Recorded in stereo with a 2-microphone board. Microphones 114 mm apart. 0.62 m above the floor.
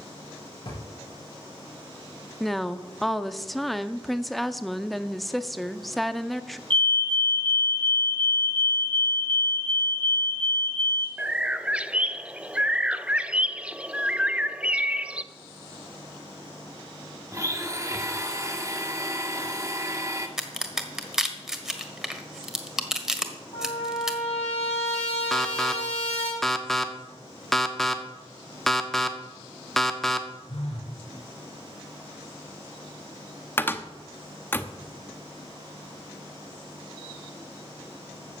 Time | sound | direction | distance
0.7 | a drawer | 45° left (ahead or behind) | 8 m
2.4 | a woman speaking | centre (ahead or behind) | 0.7 m
6.7 | a fire alarm | 15° left (ahead or behind) | 1.6 m
11.2 | a bird | 10° right (ahead or behind) | 0.5 m
17.3 | a blender | 30° right (ahead or behind) | 1.5 m
20.4 | a crack | 5° right (ahead or behind) | 1.5 m
23.5 | a trumpet | 85° left | 7.5 m
25.3 | an alarm | 5° left (ahead or behind) | 1.0 m
30.5 | a phone buzzing | 75° left (ahead or behind) | 3.5 m
33.6 | a cupboard door | 20° left (ahead or behind) | 0.9 m